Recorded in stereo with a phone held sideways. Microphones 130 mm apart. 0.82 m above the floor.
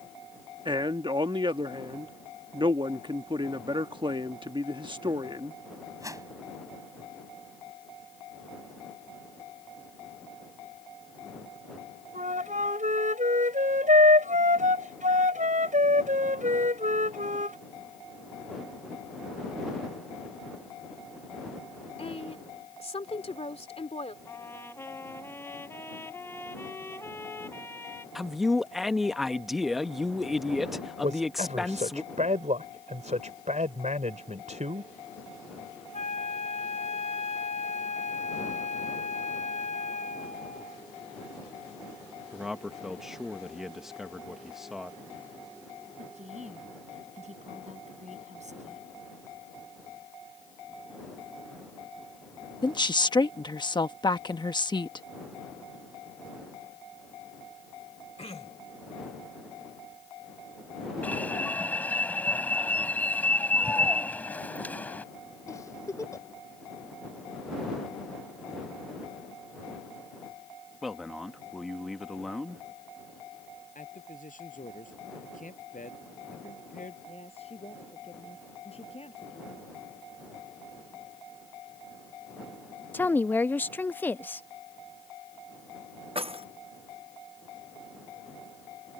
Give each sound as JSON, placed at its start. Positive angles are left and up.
{"t": 0.7, "sound": "a man speaking", "side_deg": -40}
{"t": 6.0, "sound": "a whoosh", "side_deg": -25}
{"t": 12.1, "sound": "a flute", "side_deg": -80}
{"t": 22.0, "sound": "a woman speaking", "side_deg": 50}
{"t": 24.2, "sound": "a trumpet", "side_deg": 20}
{"t": 28.1, "sound": "a man speaking", "side_deg": 0}
{"t": 31.0, "sound": "a man speaking", "side_deg": -65}
{"t": 35.9, "sound": "a flute", "side_deg": 60}
{"t": 42.3, "sound": "a man speaking", "side_deg": -5}
{"t": 46.0, "sound": "a woman speaking", "side_deg": -65}
{"t": 52.6, "sound": "a woman speaking", "side_deg": 35}
{"t": 58.2, "sound": "throat clearing", "side_deg": 50}
{"t": 61.0, "sound": "an alarm", "side_deg": 10}
{"t": 65.5, "sound": "a giggle", "side_deg": 25}
{"t": 70.8, "sound": "a man speaking", "side_deg": 0}
{"t": 73.8, "sound": "a man speaking", "side_deg": 85}
{"t": 77.1, "sound": "a woman speaking", "side_deg": 50}
{"t": 82.9, "sound": "a woman speaking", "side_deg": 15}
{"t": 86.2, "sound": "keys jangling", "side_deg": -45}